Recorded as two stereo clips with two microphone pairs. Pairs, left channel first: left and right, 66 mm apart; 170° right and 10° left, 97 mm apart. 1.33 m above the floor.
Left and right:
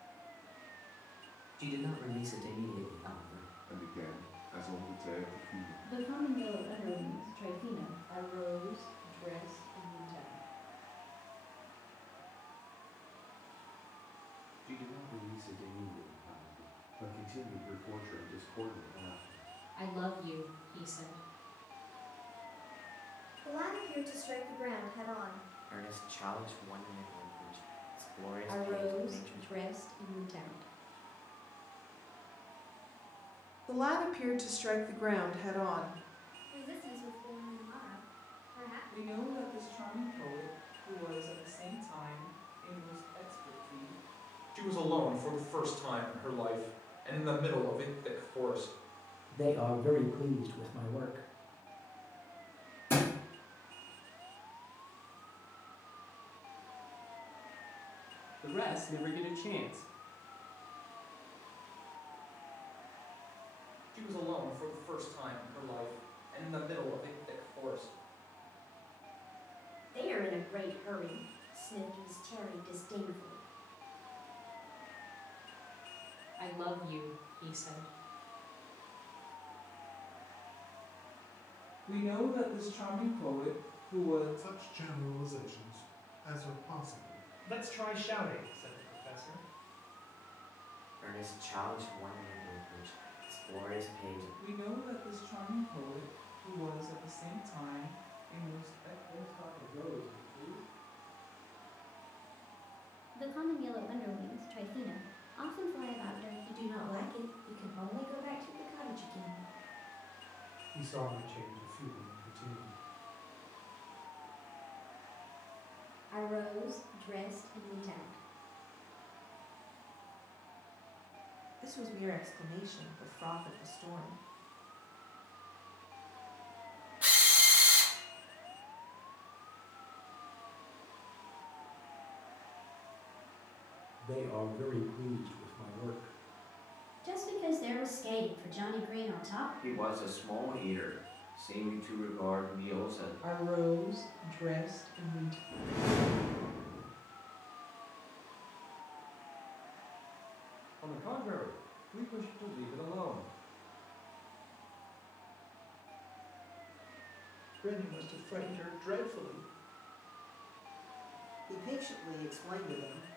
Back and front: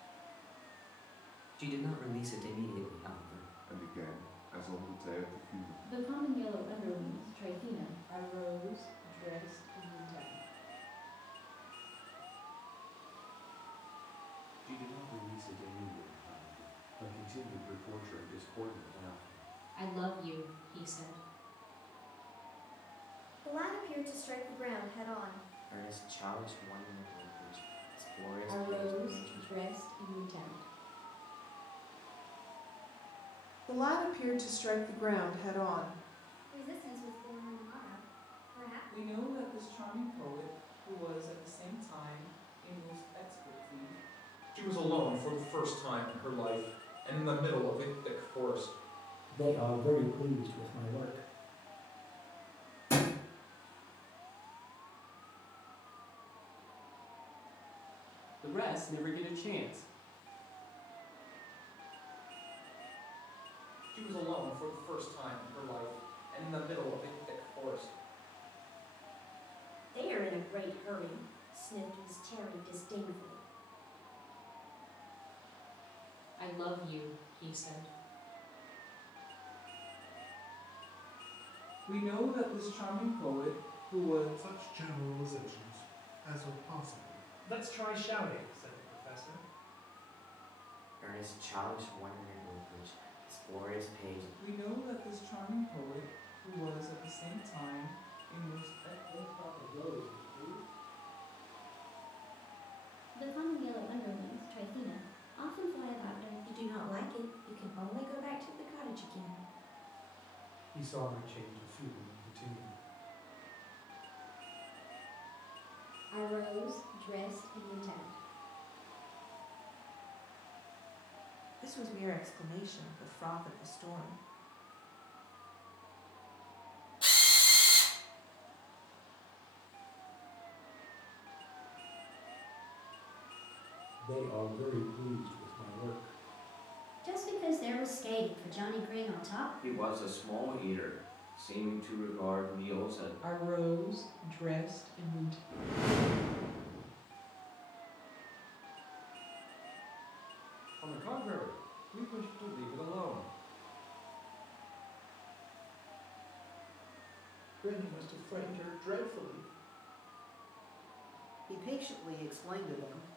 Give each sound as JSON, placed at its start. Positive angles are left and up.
{"t": 1.6, "sound": "a man speaking", "azimuth_deg": -80, "distance_m": 0.8}
{"t": 3.7, "sound": "a man speaking", "azimuth_deg": 110, "distance_m": 1.8}
{"t": 5.8, "sound": "a woman speaking", "azimuth_deg": 95, "distance_m": 0.7}
{"t": 8.1, "sound": "a woman speaking", "azimuth_deg": -45, "distance_m": 1.2}
{"t": 14.7, "sound": "a man speaking", "azimuth_deg": 105, "distance_m": 1.5}
{"t": 19.8, "sound": "a woman speaking", "azimuth_deg": 100, "distance_m": 1.9}
{"t": 23.4, "sound": "a woman speaking", "azimuth_deg": -100, "distance_m": 0.9}
{"t": 25.7, "sound": "a man speaking", "azimuth_deg": 155, "distance_m": 0.5}
{"t": 28.5, "sound": "a woman speaking", "azimuth_deg": 5, "distance_m": 0.6}
{"t": 33.7, "sound": "a woman speaking", "azimuth_deg": 180, "distance_m": 0.5}
{"t": 36.5, "sound": "a woman speaking", "azimuth_deg": -75, "distance_m": 1.1}
{"t": 38.9, "sound": "a woman speaking", "azimuth_deg": -35, "distance_m": 1.2}
{"t": 44.5, "sound": "a man speaking", "azimuth_deg": 170, "distance_m": 1.1}
{"t": 49.3, "sound": "a man speaking", "azimuth_deg": 170, "distance_m": 0.6}
{"t": 52.9, "sound": "a thud", "azimuth_deg": 135, "distance_m": 1.8}
{"t": 58.4, "sound": "a man speaking", "azimuth_deg": 135, "distance_m": 0.7}
{"t": 63.9, "sound": "a man speaking", "azimuth_deg": -95, "distance_m": 1.3}
{"t": 69.9, "sound": "a woman speaking", "azimuth_deg": 165, "distance_m": 1.5}
{"t": 76.4, "sound": "a woman speaking", "azimuth_deg": -140, "distance_m": 1.0}
{"t": 81.9, "sound": "a woman speaking", "azimuth_deg": 110, "distance_m": 0.8}
{"t": 84.4, "sound": "a man speaking", "azimuth_deg": 65, "distance_m": 0.9}
{"t": 87.5, "sound": "a man speaking", "azimuth_deg": 150, "distance_m": 1.4}
{"t": 91.0, "sound": "a man speaking", "azimuth_deg": -55, "distance_m": 0.7}
{"t": 94.4, "sound": "a woman speaking", "azimuth_deg": -115, "distance_m": 0.8}
{"t": 99.1, "sound": "a man speaking", "azimuth_deg": 135, "distance_m": 1.1}
{"t": 103.2, "sound": "a woman speaking", "azimuth_deg": 175, "distance_m": 0.7}
{"t": 106.5, "sound": "a woman speaking", "azimuth_deg": -85, "distance_m": 1.1}
{"t": 110.7, "sound": "a man speaking", "azimuth_deg": -90, "distance_m": 1.1}
{"t": 116.1, "sound": "a woman speaking", "azimuth_deg": 150, "distance_m": 1.0}
{"t": 121.6, "sound": "a woman speaking", "azimuth_deg": -115, "distance_m": 0.5}
{"t": 127.0, "sound": "a drill", "azimuth_deg": -155, "distance_m": 0.7}
{"t": 134.0, "sound": "a man speaking", "azimuth_deg": -170, "distance_m": 0.9}
{"t": 137.0, "sound": "a woman speaking", "azimuth_deg": -80, "distance_m": 1.2}
{"t": 139.6, "sound": "a man speaking", "azimuth_deg": 130, "distance_m": 0.9}
{"t": 143.2, "sound": "a woman speaking", "azimuth_deg": -95, "distance_m": 0.8}
{"t": 145.5, "sound": "a whoosh", "azimuth_deg": 105, "distance_m": 1.7}
{"t": 150.8, "sound": "a man speaking", "azimuth_deg": 115, "distance_m": 0.5}
{"t": 157.6, "sound": "a man speaking", "azimuth_deg": -5, "distance_m": 0.8}
{"t": 161.5, "sound": "a man speaking", "azimuth_deg": -60, "distance_m": 0.5}